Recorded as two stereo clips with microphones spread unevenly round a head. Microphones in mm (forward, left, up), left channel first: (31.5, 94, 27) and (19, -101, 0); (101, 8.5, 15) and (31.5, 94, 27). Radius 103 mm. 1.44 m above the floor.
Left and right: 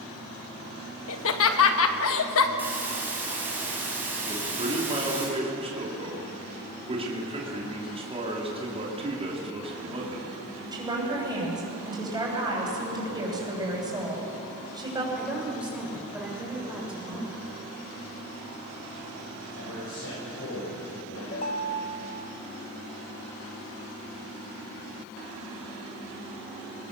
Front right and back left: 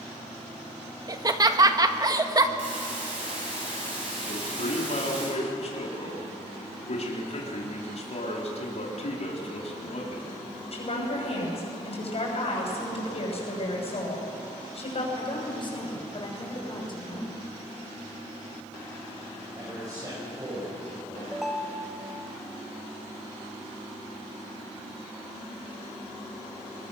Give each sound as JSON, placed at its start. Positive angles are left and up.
{"t": 1.1, "sound": "laughter", "azimuth_deg": 75, "distance_m": 1.7}
{"t": 2.6, "sound": "a hiss", "azimuth_deg": -175, "distance_m": 4.5}
{"t": 4.3, "sound": "a man speaking", "azimuth_deg": -30, "distance_m": 3.5}
{"t": 10.7, "sound": "a woman speaking", "azimuth_deg": -20, "distance_m": 7.0}
{"t": 15.2, "sound": "a woman speaking", "azimuth_deg": -10, "distance_m": 6.0}
{"t": 19.6, "sound": "a man speaking", "azimuth_deg": 75, "distance_m": 8.0}
{"t": 21.3, "sound": "a ringtone", "azimuth_deg": 40, "distance_m": 1.9}